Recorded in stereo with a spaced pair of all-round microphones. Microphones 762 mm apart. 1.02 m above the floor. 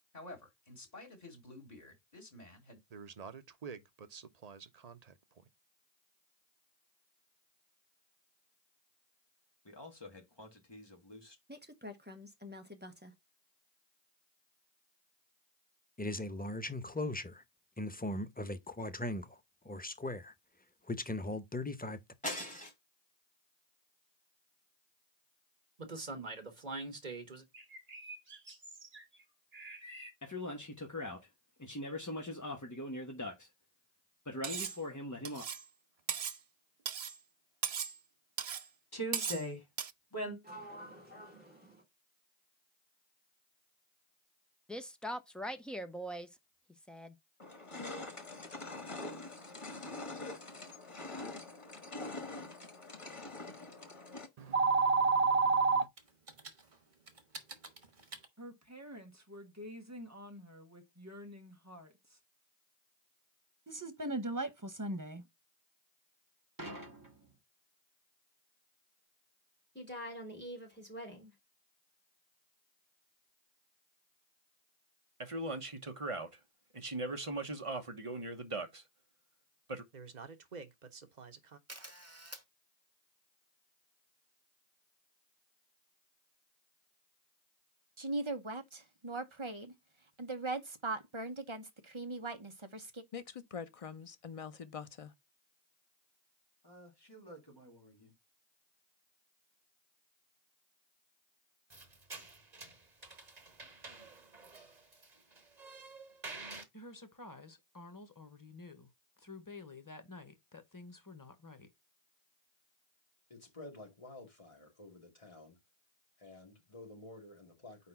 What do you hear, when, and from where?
0.1 s a man speaking: 60° left (ahead or behind), 2 m
2.9 s a man speaking: 60° right (ahead or behind), 0.7 m
9.7 s a man speaking: 35° left (ahead or behind), 1.8 m
11.5 s a woman speaking: 15° right (ahead or behind), 1.2 m
16.0 s a man speaking: 15° left (ahead or behind), 0.6 m
22.2 s breaking glass: 10° left (ahead or behind), 2.5 m
25.8 s a man speaking: 70° right (ahead or behind), 1.4 m
27.5 s a bird: 55° right (ahead or behind), 1.2 m
30.2 s a man speaking: 25° left (ahead or behind), 1.1 m
34.4 s cutlery clinking: 55° right (ahead or behind), 0.5 m
38.9 s a woman speaking: 30° left (ahead or behind), 2.5 m
40.4 s a sliding door: 10° right (ahead or behind), 2 m
44.7 s a woman speaking: centre (ahead or behind), 0.5 m
47.4 s crushing: 40° left (ahead or behind), 1.4 m
54.4 s a phone ringing: 60° right (ahead or behind), 0.7 m
56.0 s typing on a keyboard: 90° right, 1.3 m
58.4 s a woman speaking: 20° right (ahead or behind), 1.2 m
63.7 s a woman speaking: 25° right (ahead or behind), 0.7 m
66.6 s dishes clattering: 25° right (ahead or behind), 1.3 m
69.8 s a woman speaking: 15° left (ahead or behind), 3 m
75.2 s a man speaking: 45° right (ahead or behind), 1.1 m
79.9 s a man speaking: 65° right (ahead or behind), 1.0 m
81.7 s a camera shutter: 20° right (ahead or behind), 1.0 m
88.0 s a woman speaking: 40° right (ahead or behind), 0.9 m
93.1 s a woman speaking: 50° left (ahead or behind), 0.7 m
96.6 s a man speaking: 30° left (ahead or behind), 3 m
101.7 s a squeak: 65° right (ahead or behind), 1.4 m
106.7 s a woman speaking: 25° left (ahead or behind), 1.1 m
113.3 s a man speaking: 45° left (ahead or behind), 2.5 m